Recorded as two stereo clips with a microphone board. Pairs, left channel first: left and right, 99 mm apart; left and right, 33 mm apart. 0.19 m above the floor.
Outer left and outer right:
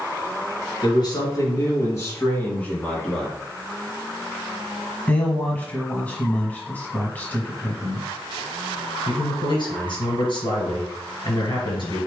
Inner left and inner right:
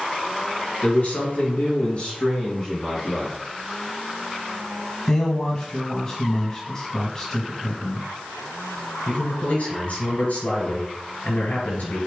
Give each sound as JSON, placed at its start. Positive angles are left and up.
{"t": 0.8, "sound": "a man speaking", "side_deg": 45, "distance_m": 2.0}
{"t": 5.1, "sound": "a man speaking", "side_deg": 15, "distance_m": 1.0}
{"t": 9.1, "sound": "a man speaking", "side_deg": 50, "distance_m": 2.5}